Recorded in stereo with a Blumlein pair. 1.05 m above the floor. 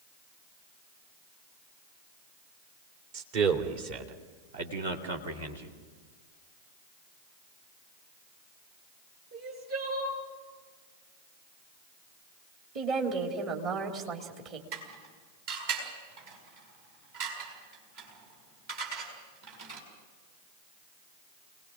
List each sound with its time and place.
3.1 s a man speaking: 50° right, 3 m; by 5.7 s 75° right, 2.5 m
9.3 s crying: 60° right, 5.5 m
12.8 s a woman speaking: 40° right, 3 m
14.7 s dishes clattering: 55° right, 5 m